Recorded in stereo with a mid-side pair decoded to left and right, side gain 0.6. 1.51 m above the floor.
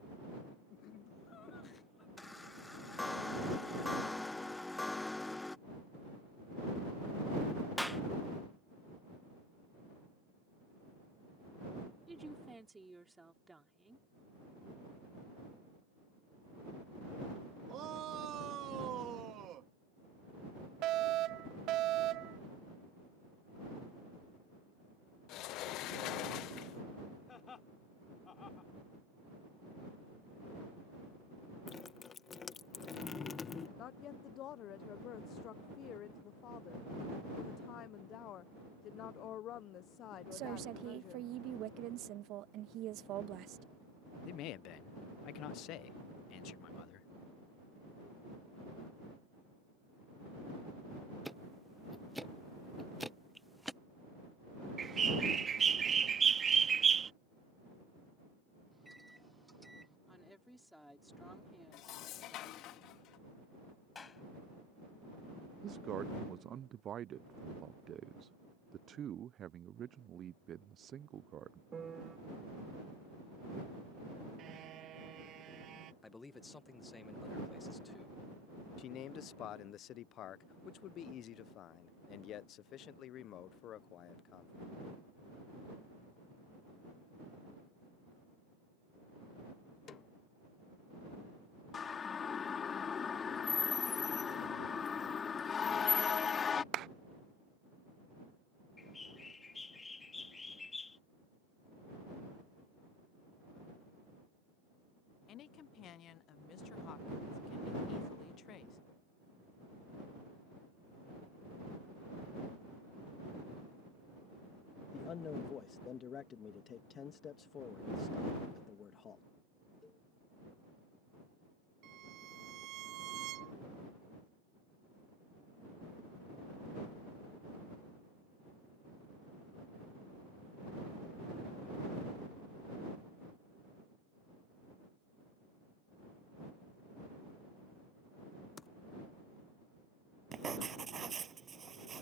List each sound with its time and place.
0.7 s laughter: 70° left; by 2.1 s 15° left
2.2 s a chime: 10° left
7.8 s a clap: 5° left
12.1 s a woman speaking: 15° right
17.7 s a shout: 55° right
20.8 s a fire alarm: 65° right
25.3 s a sliding door: 65° left
27.3 s laughter: 35° left
31.7 s dripping: 30° left
33.8 s a woman speaking: 60° left
40.3 s a woman speaking: 65° right
44.2 s a man speaking: 65° left
51.2 s ticking: straight ahead
54.8 s a bird: 35° right
58.7 s a microwave: 5° right
60.1 s a woman speaking: straight ahead
61.7 s dishes clattering: 65° left
64.0 s a clap: 30° left
65.6 s a man speaking: 45° right
71.7 s a piano: 35° right
74.4 s a car horn: 55° right
76.0 s a man speaking: 20° left
78.8 s a man speaking: 55° left
89.9 s a snare drum: 45° left
91.7 s a siren: 35° left
96.7 s a clap: 55° right
98.8 s a bird: 20° left
105.3 s a woman speaking: 55° left
114.9 s a man speaking: 45° left
119.8 s a cowbell: 20° left
121.8 s a violin: 65° right
138.6 s typing on a keyboard: 25° left
140.3 s writing: 35° right